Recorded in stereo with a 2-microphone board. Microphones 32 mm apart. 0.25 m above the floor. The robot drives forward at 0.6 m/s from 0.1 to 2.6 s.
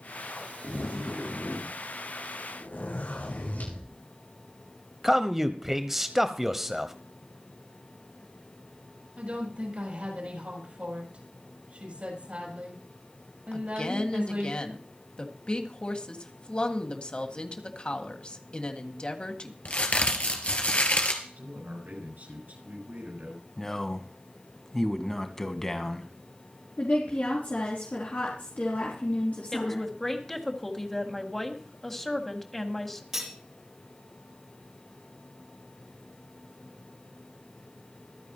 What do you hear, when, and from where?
0.6 s a zipper: 80° left, 7.5 m; by 3.9 s 75° left (ahead or behind), 8 m
5.0 s a man speaking: 10° right (ahead or behind), 0.9 m
9.2 s a woman speaking: 40° right (ahead or behind), 8 m
13.5 s a woman speaking: 30° left (ahead or behind), 1.8 m
19.6 s a crack: 45° left (ahead or behind), 2.5 m
21.2 s a man speaking: 65° right (ahead or behind), 7.5 m
23.6 s a man speaking: 10° left (ahead or behind), 1.7 m
26.8 s a woman speaking: 50° left (ahead or behind), 3.5 m
29.5 s a woman speaking: 10° left (ahead or behind), 1.9 m
33.1 s cutlery clinking: 10° right (ahead or behind), 4 m